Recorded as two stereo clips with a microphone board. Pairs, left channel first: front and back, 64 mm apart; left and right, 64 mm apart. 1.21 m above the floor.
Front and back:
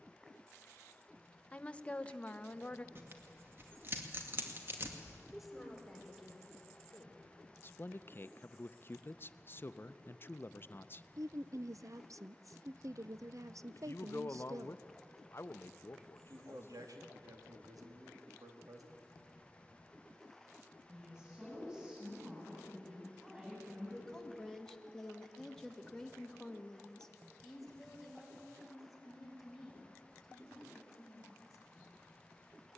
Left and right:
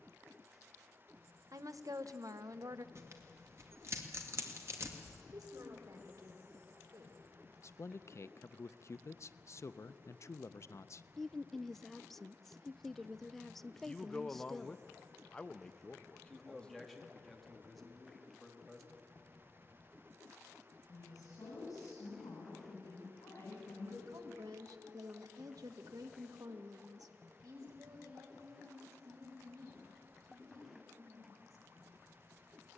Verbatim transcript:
I must go tomorrow in order. He smiled back at me. Splendid cake covered with cupids, silver, and true lover's knots. Even in his absence, he pleaded with her to have some faith. You will go along skill. with me. I will make your portion. No objection. I have no reason to prefer the present. So smart and bright and beautiful branch lay on the edge of the great inquiring lines. Feasibility likely to be its main condition.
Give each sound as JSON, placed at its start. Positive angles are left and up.
{"t": 1.5, "sound": "a woman speaking", "azimuth_deg": -70, "distance_m": 0.8}
{"t": 3.0, "sound": "tearing paper", "azimuth_deg": -130, "distance_m": 2.5}
{"t": 5.3, "sound": "a woman speaking", "azimuth_deg": -90, "distance_m": 4.5}
{"t": 7.6, "sound": "a man speaking", "azimuth_deg": 55, "distance_m": 0.6}
{"t": 11.2, "sound": "a woman speaking", "azimuth_deg": 175, "distance_m": 0.5}
{"t": 13.8, "sound": "a man speaking", "azimuth_deg": 20, "distance_m": 0.7}
{"t": 16.3, "sound": "a man speaking", "azimuth_deg": 180, "distance_m": 2.5}
{"t": 20.9, "sound": "a woman speaking", "azimuth_deg": 110, "distance_m": 9.5}
{"t": 24.1, "sound": "a woman speaking", "azimuth_deg": -80, "distance_m": 1.9}
{"t": 27.4, "sound": "a woman speaking", "azimuth_deg": -85, "distance_m": 7.0}